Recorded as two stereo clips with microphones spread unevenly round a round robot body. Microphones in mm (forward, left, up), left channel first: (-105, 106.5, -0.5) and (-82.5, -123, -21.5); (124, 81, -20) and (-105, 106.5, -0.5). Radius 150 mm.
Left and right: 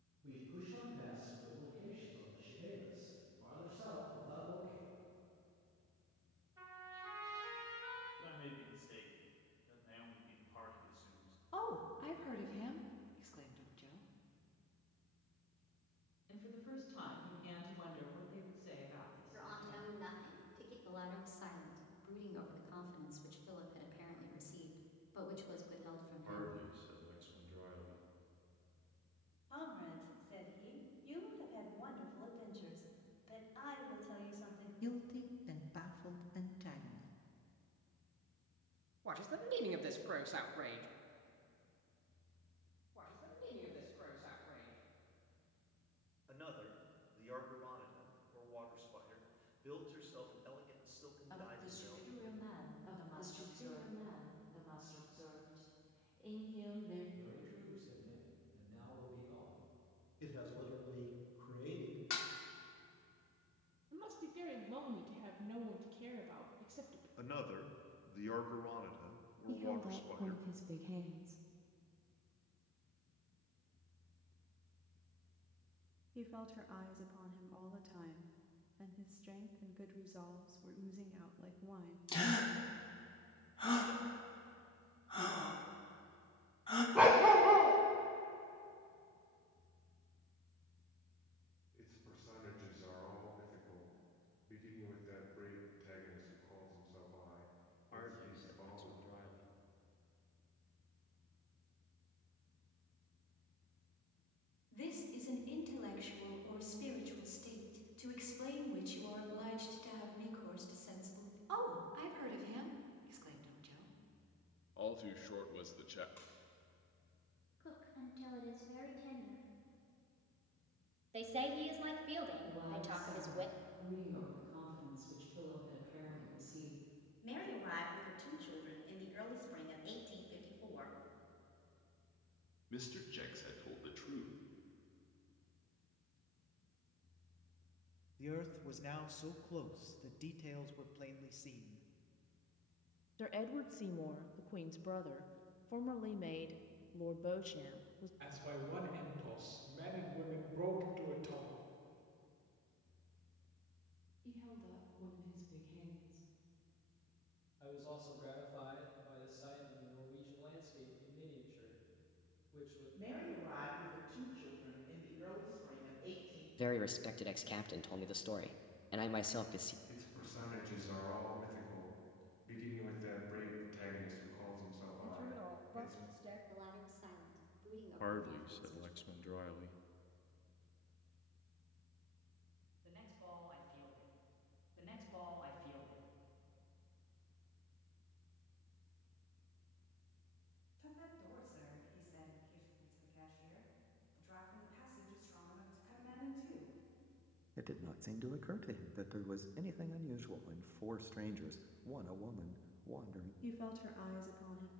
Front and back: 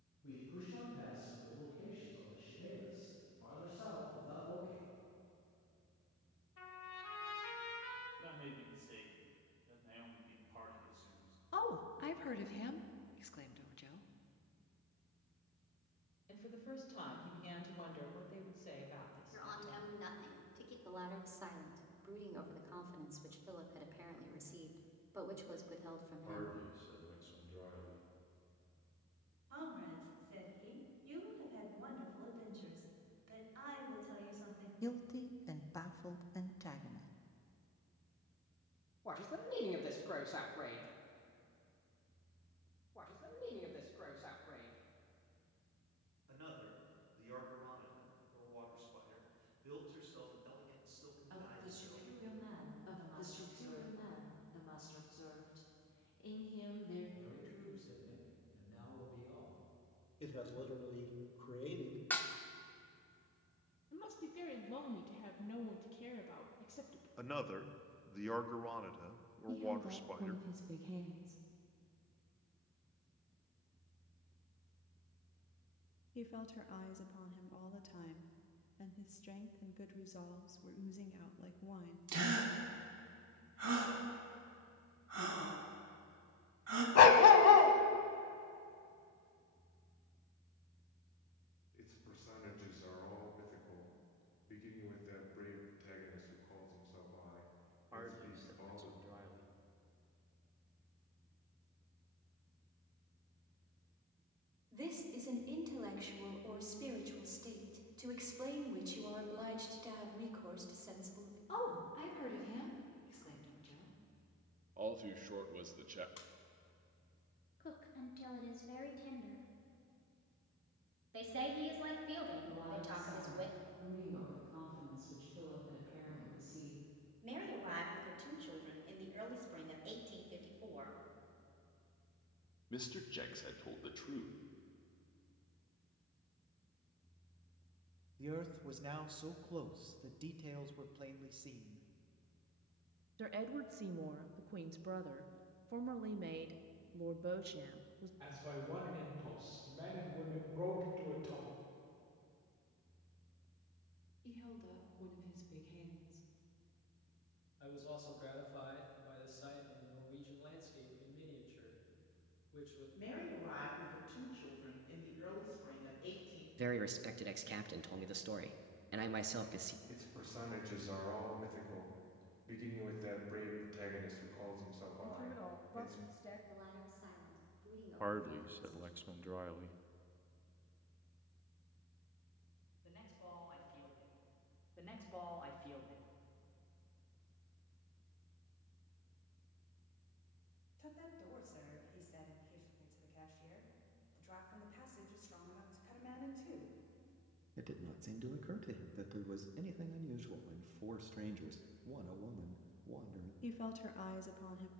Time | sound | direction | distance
0.2 | a man speaking | 40° right | 4 m
6.6 | a trumpet | 5° right | 1.8 m
8.2 | a man speaking | 125° left | 3.5 m
11.5 | a woman speaking | 20° left | 0.8 m
16.3 | a woman speaking | 45° left | 3.5 m
19.3 | a woman speaking | 5° left | 1.8 m
20.9 | a woman speaking | 95° left | 2 m
26.2 | a man speaking | 85° right | 3 m
29.5 | a woman speaking | 160° left | 3 m
34.8 | a woman speaking | 55° left | 0.8 m
39.0 | a man speaking | 75° right | 0.8 m
43.0 | a man speaking | 70° left | 1.6 m
46.3 | a man speaking | 165° right | 2 m
51.3 | a woman speaking | 170° left | 4.5 m
52.9 | a woman speaking | 5° left | 1.3 m
57.1 | a man speaking | 40° right | 4 m
60.2 | a man speaking | 55° left | 2.0 m
62.1 | dishes clattering | 75° left | 1.0 m
63.9 | a woman speaking | 40° right | 0.7 m
67.2 | a man speaking | 75° left | 0.7 m
69.5 | a woman speaking | 120° right | 0.7 m
76.2 | a woman speaking | 10° right | 0.6 m
82.1 | a gasp | 165° left | 2.5 m
87.0 | a dog barking | 5° left | 1.0 m
91.7 | a man speaking | 15° left | 2.0 m
97.9 | a man speaking | 100° left | 1.3 m
104.7 | a woman speaking | 100° left | 2.5 m
111.5 | a woman speaking | 75° right | 1.4 m
114.8 | a man speaking | 120° left | 0.9 m
116.2 | a splash | 15° left | 1.3 m
117.6 | a woman speaking | 40° left | 1.1 m
121.1 | a woman speaking | 145° right | 1.6 m
122.5 | a woman speaking | 115° right | 4 m
127.2 | a woman speaking | 115° left | 4 m
132.7 | a man speaking | 55° left | 1.2 m
138.2 | a man speaking | 120° left | 0.6 m
143.2 | a woman speaking | 145° left | 0.6 m
148.2 | a man speaking | 110° right | 2.5 m
154.2 | a woman speaking | 35° left | 2.5 m
157.6 | a man speaking | 15° left | 4.5 m
162.9 | a woman speaking | 10° right | 3 m
166.6 | a man speaking | 160° left | 0.6 m
169.8 | a man speaking | 100° left | 3.5 m
175.0 | a woman speaking | 60° right | 0.9 m
176.5 | a woman speaking | 140° right | 2.5 m
178.0 | a man speaking | 90° left | 0.5 m
182.8 | a man speaking | 45° right | 2 m
184.8 | a man speaking | 75° left | 1.6 m
190.8 | a woman speaking | 45° left | 4 m
197.6 | a man speaking | 145° right | 0.5 m
203.4 | a woman speaking | 40° left | 0.9 m